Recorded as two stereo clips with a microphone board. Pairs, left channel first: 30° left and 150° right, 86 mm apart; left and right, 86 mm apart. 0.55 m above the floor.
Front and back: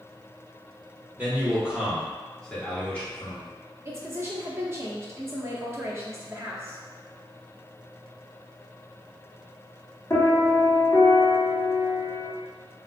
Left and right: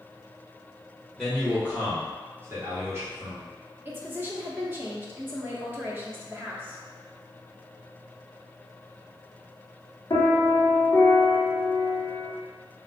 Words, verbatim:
Then you will come, said Alyosha firmly. Its position had been changed and some late alterations to the house.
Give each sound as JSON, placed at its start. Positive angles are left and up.
{"t": 1.2, "sound": "a man speaking", "azimuth_deg": -175, "distance_m": 0.9}
{"t": 3.9, "sound": "a woman speaking", "azimuth_deg": -130, "distance_m": 0.7}
{"t": 10.1, "sound": "a piano", "azimuth_deg": 85, "distance_m": 0.9}